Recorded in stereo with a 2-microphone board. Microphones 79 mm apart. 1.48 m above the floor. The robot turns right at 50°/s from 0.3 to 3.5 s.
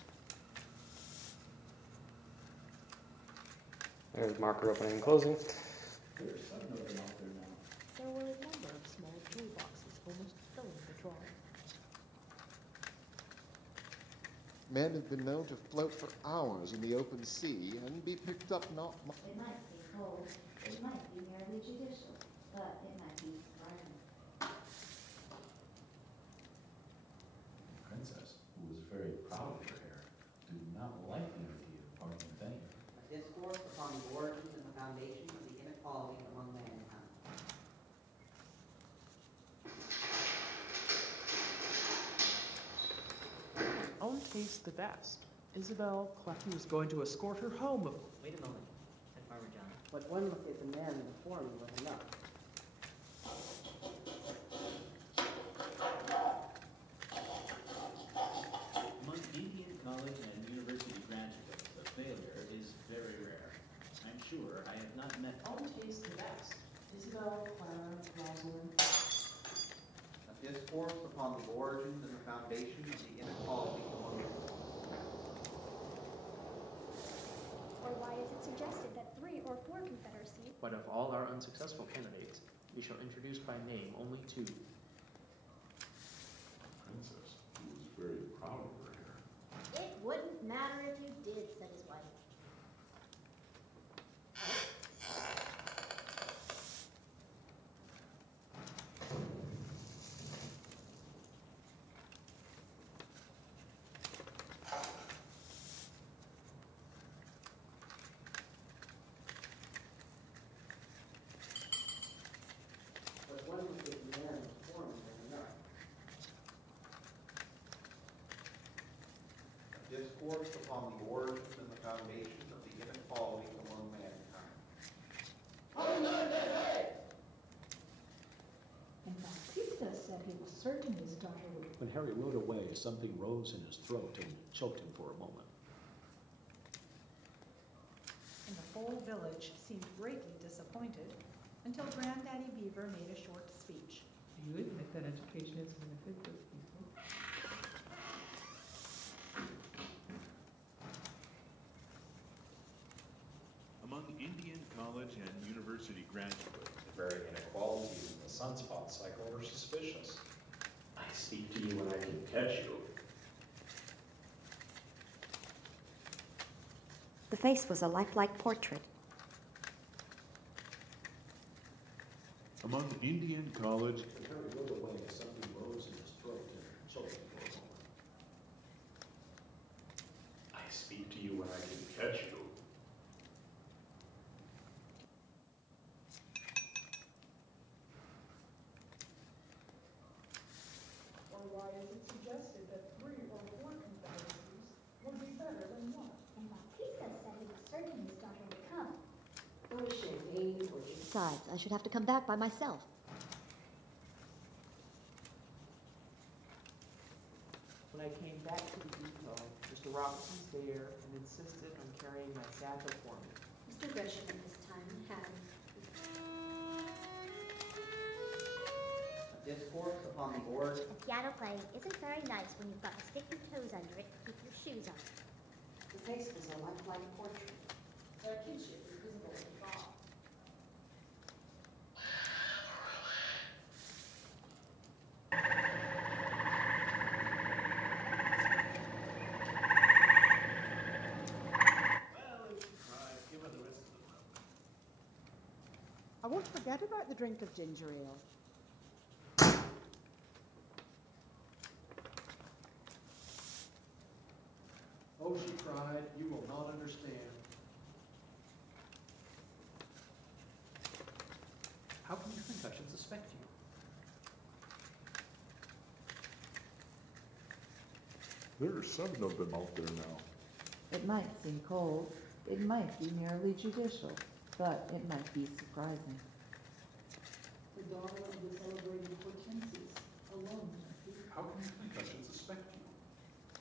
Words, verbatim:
There's marker opening and closing. There's seven of them out there now. There were a number of small toolboxes almost filling the drawer. Men have been known to float for hours in the open sea and be picked up not much. It might be cold, it might be merely judicial, but it might be surprising. The princess, who was very proud of her hair, did not like the idea of parting with any of it. A discourse upon the origins and the foundation of the inequality among mankind. Untaste the best. Isabel Cleffy was going to escort her home. Wait a moment, said Farmer John. But one look at the man before me was enough. Among Indian college and university graduates, a failure is very rare. I'm sure I have not met... Untaste the best. Isabel, Clara, Rosalind. A discourse upon the origins and the foundation of the inequality among men. Or why is it suggested that three or four confederacies... But of all our unsuccessful candidates, we shall introduce by name only two. A princess who was very proud of her hair. It wouldn't matter if you did, said his wife. But one look at the man before me was enough. A discourse upon the origins and the foundation of the inequality among mankind. And Bautista said he was certain his daughter would... When Harry rode away, something rose in his throat and choked him for a moment. And the whole village seemed greatly disappointed until Granddaddy Beaver made a short speech. Do you admit that education is a benefit to the people? Among Indian college and university graduates, the very inequalities in the sunspot cycle are suspicious. I speak to you when I can catch you. The face was a lifelike portrait. Among Indian college... When Harry rode away, something rose in his throat and choked him for a moment. I speak to you when I can catch you. Or why is it suggested that three or four confederacies would be better than one? And Bautista said he was certain his daughter would come. Or champagne or gin. Besides, I should have to come back by myself. When I came back to the depot, Mister Roberts was there and insisted on carrying my satchel for me. Mister Gresham at this time had... A discourse upon the origin... And piano playing isn't very nice when you've got to stick your toes under it to keep your shoes on. The face was a lifelike portrait. Their kinship is visible at the ball. Well, if she cries, give her the rest of the milk. I won't forget about the drink of ginger ale. Oh, she cried, you will not understand. How can you think I should suspect you? There are seven of them out there now. It might seem cold, it might be merely judicial, but it might be surprising. The daughter of the celebrated Hortensius alone can appear. How can you think I should suspect you?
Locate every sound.
4.1 s writing: 40° left (ahead or behind), 0.7 m
6.2 s a man speaking: 15° left (ahead or behind), 8.5 m
8.0 s a woman speaking: centre (ahead or behind), 1.2 m
14.7 s a man speaking: 55° left (ahead or behind), 0.6 m
19.2 s a woman speaking: 80° left, 3 m
24.4 s keys jangling: 45° left (ahead or behind), 1.9 m
27.7 s a man speaking: 10° left (ahead or behind), 8 m
33.0 s a man speaking: 25° right (ahead or behind), 4.5 m
39.6 s crushing: 35° right (ahead or behind), 1.3 m
44.0 s a woman speaking: 35° right (ahead or behind), 0.9 m
46.5 s a woman speaking: centre (ahead or behind), 1.1 m
48.2 s a man speaking: 20° right (ahead or behind), 2.5 m
49.9 s a man speaking: 65° right (ahead or behind), 1.2 m
53.2 s chopping: 80° left, 2 m
59.0 s a man speaking: 75° left (ahead or behind), 2.5 m
65.4 s a woman speaking: 50° left (ahead or behind), 7.5 m
68.8 s breaking glass: 75° left (ahead or behind), 3 m
70.3 s a man speaking: 25° left (ahead or behind), 2.5 m
73.2 s footsteps: 5° right (ahead or behind), 2 m; by 78.8 s 55° left (ahead or behind), 7.5 m
77.8 s a woman speaking: 5° right (ahead or behind), 1.7 m
80.6 s a man speaking: 65° right (ahead or behind), 1.6 m
86.6 s a man speaking: 20° left (ahead or behind), 3.5 m
89.7 s a woman speaking: 45° right (ahead or behind), 2 m
94.3 s a squeak: 10° left (ahead or behind), 1.8 m
99.0 s an explosion: 45° left (ahead or behind), 2 m
104.6 s a drawer: 5° right (ahead or behind), 5 m
111.5 s dishes clattering: 25° left (ahead or behind), 3 m
113.3 s a man speaking: 90° left, 5 m
119.7 s a man speaking: 20° left (ahead or behind), 5 m
125.7 s a shout: 70° left (ahead or behind), 3.5 m
129.1 s a woman speaking: 50° right (ahead or behind), 2.0 m
131.8 s a man speaking: 70° right (ahead or behind), 1.1 m
138.5 s a woman speaking: 5° left (ahead or behind), 2.5 m
144.4 s a woman speaking: 20° left (ahead or behind), 2 m
147.0 s a cupboard door: 20° right (ahead or behind), 1.5 m
153.8 s a man speaking: 5° right (ahead or behind), 1.6 m
156.8 s a man speaking: 5° right (ahead or behind), 5 m
161.0 s a man speaking: 30° right (ahead or behind), 3 m
167.3 s a woman speaking: 30° right (ahead or behind), 0.5 m
172.6 s a man speaking: 65° right (ahead or behind), 1.0 m
174.1 s a man speaking: 55° left (ahead or behind), 4.5 m
180.5 s a man speaking: 15° left (ahead or behind), 5 m
186.3 s dishes clattering: 10° left (ahead or behind), 0.6 m
191.3 s a woman speaking: 20° right (ahead or behind), 6 m
196.3 s a woman speaking: 25° left (ahead or behind), 8 m
199.7 s a woman speaking: 60° left (ahead or behind), 7.5 m
201.0 s a woman speaking: 60° right (ahead or behind), 0.6 m
207.9 s a woman speaking: 30° right (ahead or behind), 2 m
213.7 s a woman speaking: 10° right (ahead or behind), 3.5 m
215.9 s a violin: 50° right (ahead or behind), 2 m
219.3 s a man speaking: 10° left (ahead or behind), 2 m
220.9 s a woman speaking: 30° right (ahead or behind), 1.2 m
225.9 s a woman speaking: 45° left (ahead or behind), 5 m
228.2 s a woman speaking: 75° left (ahead or behind), 6.5 m
231.9 s a shout: 85° left, 4.5 m
235.3 s a bird: 15° left (ahead or behind), 0.6 m
242.1 s a man speaking: 20° right (ahead or behind), 4 m
246.2 s a woman speaking: 50° left (ahead or behind), 0.5 m
249.4 s a door slam: 40° left (ahead or behind), 0.6 m
255.2 s a man speaking: 60° left (ahead or behind), 3 m
262.0 s a man speaking: 20° right (ahead or behind), 1.7 m
268.6 s a man speaking: 35° left (ahead or behind), 1.0 m
270.9 s a woman speaking: 75° right (ahead or behind), 0.7 m
277.8 s a woman speaking: 30° right (ahead or behind), 4 m
281.3 s a man speaking: 25° right (ahead or behind), 3.5 m